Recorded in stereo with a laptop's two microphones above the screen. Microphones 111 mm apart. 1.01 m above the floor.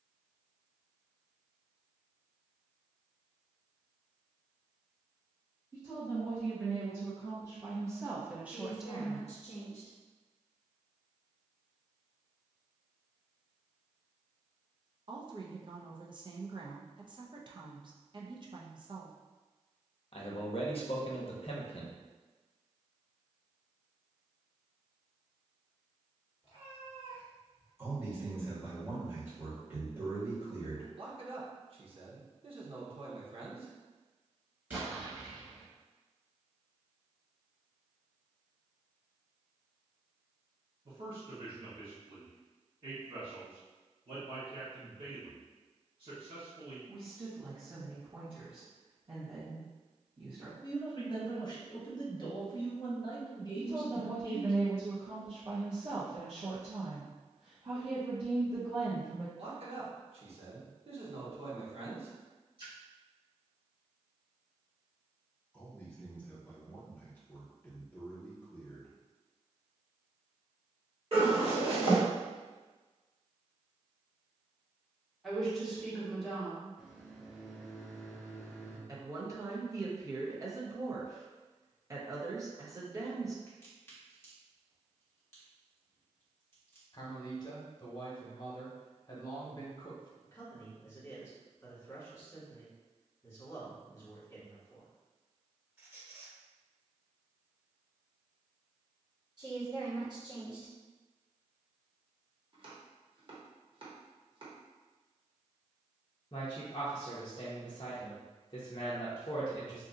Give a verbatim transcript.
He told them what he had been able to accomplish by himself in a He short is very time. much changed. All three had gone over the same ground at separate times and each by himself. I have already spoken with the pemmican. All these things have by one night's work been thoroughly cleared. Lock it up, she said. This is no toy, my friends. The first division of his fleet, eight vessels, led by Captain Bailey, successfully We stood like so many pointers, and then you started. Ngayon bigla na lang she opened the door for you one night and He gave you told some them what he had been cookies. able to accomplish by himself in a short time. How he had redeemed the Glen from a Lock it up, she said. This is no toy, my friends. All these things have by one night's work been thoroughly cleared. I wish to speak of Madame. At one time he appeared as a dwarf, at others as a damsel. Carmelita, the wife and mother, had long been cooked. Company as it is, but a thrush's sympathy. This alone is worth getting her for. She is very much changed. My chief officer was standing beside her. This man leapt forward to interest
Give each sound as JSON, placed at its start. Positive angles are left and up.
{"t": 5.7, "sound": "a woman speaking", "side_deg": -25, "distance_m": 1.7}
{"t": 8.5, "sound": "a woman speaking", "side_deg": 55, "distance_m": 0.6}
{"t": 15.1, "sound": "a woman speaking", "side_deg": -40, "distance_m": 0.5}
{"t": 20.1, "sound": "a man speaking", "side_deg": 55, "distance_m": 0.7}
{"t": 26.4, "sound": "a cat meowing", "side_deg": -45, "distance_m": 1.9}
{"t": 27.8, "sound": "a man speaking", "side_deg": -20, "distance_m": 1.4}
{"t": 31.0, "sound": "a man speaking", "side_deg": -50, "distance_m": 1.0}
{"t": 34.7, "sound": "an explosion", "side_deg": -15, "distance_m": 1.7}
{"t": 40.9, "sound": "a man speaking", "side_deg": -50, "distance_m": 1.2}
{"t": 46.9, "sound": "a woman speaking", "side_deg": -45, "distance_m": 1.1}
{"t": 50.6, "sound": "a man speaking", "side_deg": 35, "distance_m": 1.0}
{"t": 53.5, "sound": "a woman speaking", "side_deg": -55, "distance_m": 0.9}
{"t": 59.4, "sound": "a man speaking", "side_deg": -55, "distance_m": 1.1}
{"t": 62.6, "sound": "a splash", "side_deg": -45, "distance_m": 1.6}
{"t": 65.5, "sound": "a man speaking", "side_deg": 15, "distance_m": 1.0}
{"t": 71.1, "sound": "a bird", "side_deg": -55, "distance_m": 1.8}
{"t": 75.2, "sound": "a woman speaking", "side_deg": 0, "distance_m": 1.3}
{"t": 76.8, "sound": "a microwave", "side_deg": -5, "distance_m": 0.6}
{"t": 78.9, "sound": "a woman speaking", "side_deg": -25, "distance_m": 0.7}
{"t": 83.5, "sound": "a crack", "side_deg": 20, "distance_m": 1.1}
{"t": 86.9, "sound": "a man speaking", "side_deg": 35, "distance_m": 1.0}
{"t": 90.2, "sound": "a man speaking", "side_deg": 25, "distance_m": 1.5}
{"t": 95.8, "sound": "a squeak", "side_deg": -20, "distance_m": 0.9}
{"t": 99.4, "sound": "a woman speaking", "side_deg": -35, "distance_m": 1.5}
{"t": 102.5, "sound": "chopping", "side_deg": -45, "distance_m": 0.8}
{"t": 106.3, "sound": "a man speaking", "side_deg": 40, "distance_m": 0.6}